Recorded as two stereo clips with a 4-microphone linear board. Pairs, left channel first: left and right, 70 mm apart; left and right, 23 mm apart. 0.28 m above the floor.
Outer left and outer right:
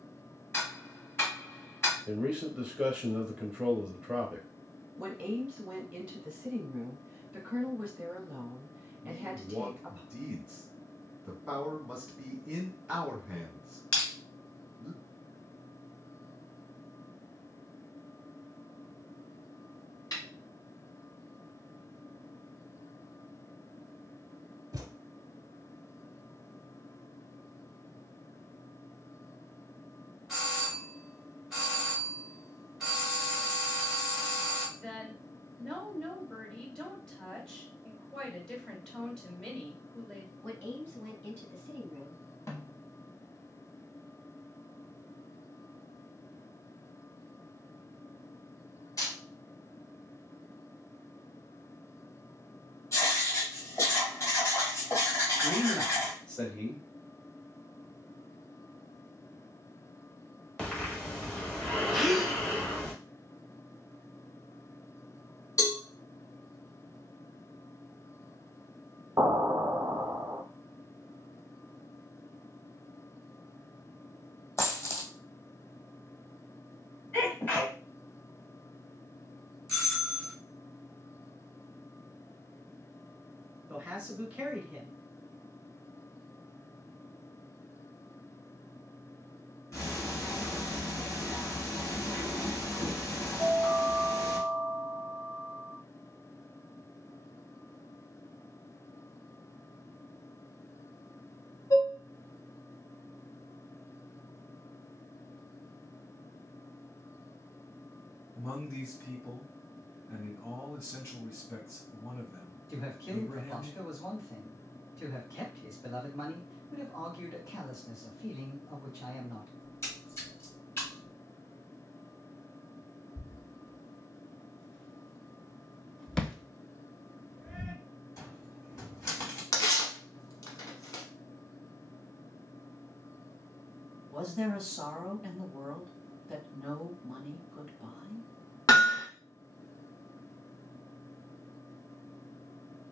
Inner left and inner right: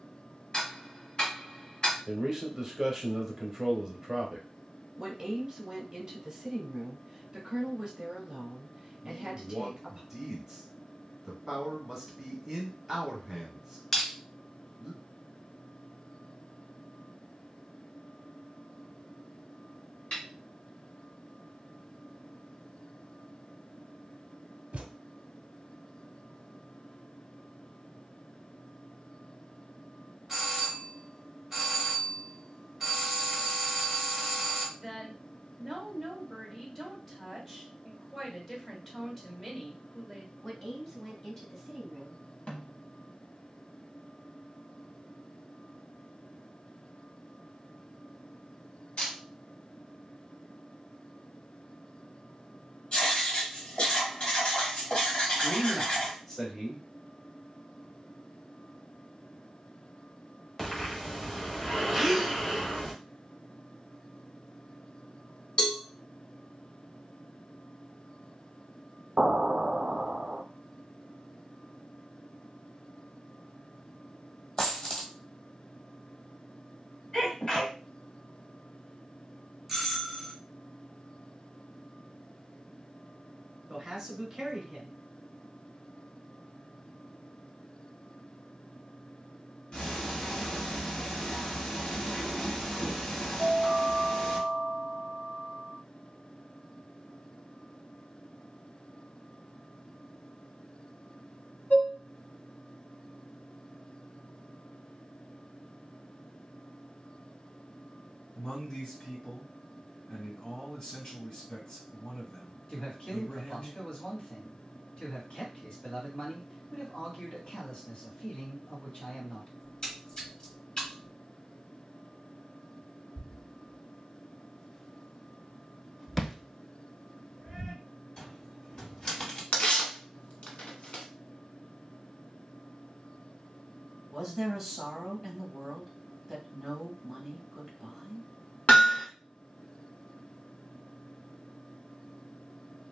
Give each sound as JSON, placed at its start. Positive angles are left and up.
{"t": 0.5, "sound": "ticking", "side_deg": 35, "distance_m": 1.4}
{"t": 2.1, "sound": "a man speaking", "side_deg": -15, "distance_m": 0.9}
{"t": 5.0, "sound": "a woman speaking", "side_deg": -20, "distance_m": 1.3}
{"t": 9.0, "sound": "a man speaking", "side_deg": 0, "distance_m": 1.1}
{"t": 13.9, "sound": "crushing", "side_deg": 25, "distance_m": 1.7}
{"t": 20.1, "sound": "a snare drum", "side_deg": 60, "distance_m": 2.0}
{"t": 24.7, "sound": "a thud", "side_deg": -60, "distance_m": 0.6}
{"t": 30.3, "sound": "a doorbell", "side_deg": -5, "distance_m": 2.0}
{"t": 34.8, "sound": "a woman speaking", "side_deg": 10, "distance_m": 1.1}
{"t": 40.4, "sound": "a woman speaking", "side_deg": 30, "distance_m": 2.0}
{"t": 42.5, "sound": "a snare drum", "side_deg": 45, "distance_m": 0.9}
{"t": 49.0, "sound": "a camera shutter", "side_deg": 55, "distance_m": 1.1}
{"t": 52.9, "sound": "writing", "side_deg": 45, "distance_m": 1.1}
{"t": 55.4, "sound": "a man speaking", "side_deg": 15, "distance_m": 1.2}
{"t": 60.6, "sound": "breathing", "side_deg": 15, "distance_m": 1.3}
{"t": 61.9, "sound": "a gasp", "side_deg": 0, "distance_m": 0.5}
{"t": 65.6, "sound": "a cowbell", "side_deg": 50, "distance_m": 1.8}
{"t": 69.2, "sound": "an explosion", "side_deg": -50, "distance_m": 0.6}
{"t": 74.6, "sound": "a dropped coin", "side_deg": 40, "distance_m": 1.5}
{"t": 77.1, "sound": "a sneeze", "side_deg": 35, "distance_m": 1.3}
{"t": 79.7, "sound": "a doorbell", "side_deg": 0, "distance_m": 1.4}
{"t": 83.7, "sound": "a man speaking", "side_deg": -15, "distance_m": 1.1}
{"t": 89.7, "sound": "ticking", "side_deg": 50, "distance_m": 1.2}
{"t": 93.4, "sound": "a chime", "side_deg": 25, "distance_m": 1.8}
{"t": 101.7, "sound": "dishes clattering", "side_deg": 60, "distance_m": 1.1}
{"t": 108.3, "sound": "a man speaking", "side_deg": 35, "distance_m": 1.8}
{"t": 112.7, "sound": "a man speaking", "side_deg": 50, "distance_m": 2.0}
{"t": 119.6, "sound": "a splash", "side_deg": 40, "distance_m": 1.0}
{"t": 123.2, "sound": "a thud", "side_deg": 10, "distance_m": 0.7}
{"t": 128.2, "sound": "a cupboard door", "side_deg": 50, "distance_m": 2.0}
{"t": 129.5, "sound": "tearing paper", "side_deg": 60, "distance_m": 0.9}
{"t": 134.1, "sound": "a woman speaking", "side_deg": 10, "distance_m": 1.4}
{"t": 138.7, "sound": "hammering", "side_deg": 65, "distance_m": 1.5}